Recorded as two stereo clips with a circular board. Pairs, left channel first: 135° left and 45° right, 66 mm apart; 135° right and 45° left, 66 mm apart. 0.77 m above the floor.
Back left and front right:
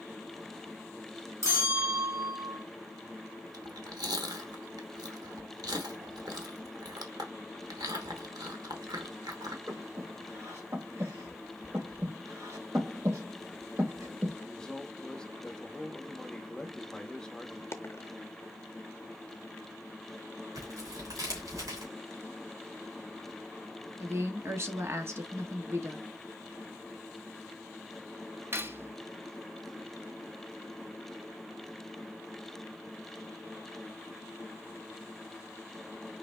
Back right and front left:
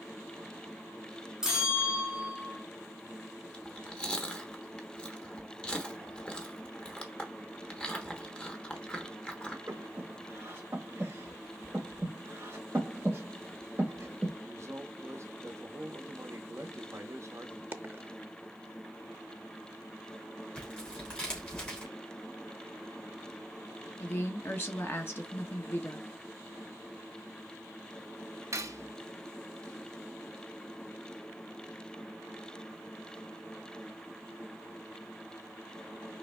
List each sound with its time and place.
1.4 s a bell: 35° right, 1.6 m
3.5 s chewing: 60° right, 1.0 m
9.7 s breathing: 10° right, 1.8 m
14.4 s a man speaking: 55° left, 0.8 m
17.7 s a dropped coin: 90° left, 0.6 m
20.6 s tearing paper: 60° right, 3 m
24.0 s a woman speaking: 85° right, 1.2 m
28.5 s cutlery clinking: 5° left, 0.5 m